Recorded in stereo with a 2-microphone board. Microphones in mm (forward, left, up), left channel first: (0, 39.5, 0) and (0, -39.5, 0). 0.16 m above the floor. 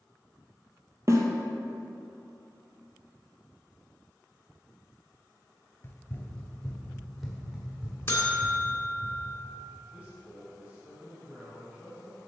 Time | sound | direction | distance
1.1 | a snare drum | 40° right (ahead or behind) | 1.0 m
5.8 | running footsteps | 25° left (ahead or behind) | 1.1 m
8.1 | a buzzer | 35° left (ahead or behind) | 1.3 m
9.9 | a man speaking | 20° right (ahead or behind) | 1.2 m